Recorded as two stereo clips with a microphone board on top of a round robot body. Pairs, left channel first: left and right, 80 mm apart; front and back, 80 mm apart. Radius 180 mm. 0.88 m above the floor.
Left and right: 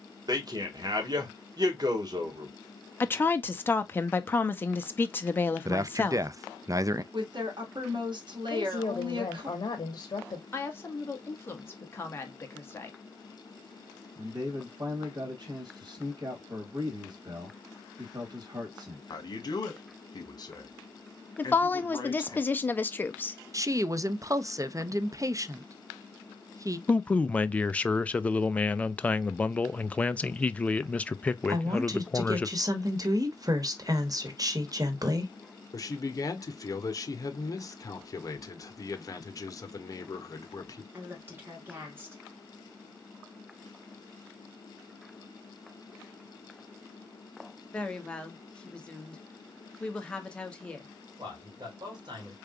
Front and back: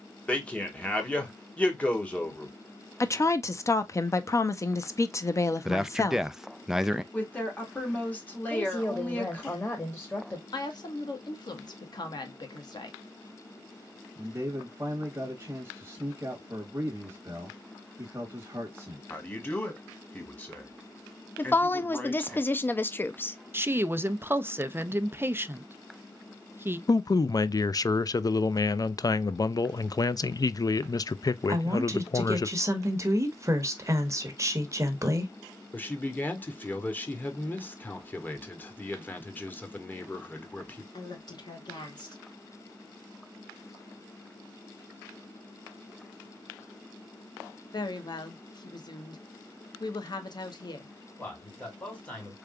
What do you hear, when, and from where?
0.3 s a man speaking: 70° right, 1.6 m
3.0 s a woman speaking: 35° left, 0.8 m
5.7 s a man speaking: 100° right, 0.5 m
7.1 s a woman speaking: 70° right, 1.6 m
8.5 s a woman speaking: 65° left, 1.3 m
10.5 s a woman speaking: 30° left, 1.2 m
14.2 s a man speaking: 115° right, 1.1 m
19.1 s a man speaking: 65° left, 1.7 m
21.4 s a woman speaking: 40° left, 0.6 m
23.5 s a woman speaking: 125° right, 0.6 m
26.9 s a man speaking: 20° left, 0.5 m
31.5 s a woman speaking: 130° right, 1.0 m
35.7 s a man speaking: 60° left, 1.2 m
40.9 s a woman speaking: 25° right, 2 m
47.7 s a woman speaking: 15° left, 1.2 m
51.2 s a man speaking: 70° right, 2.5 m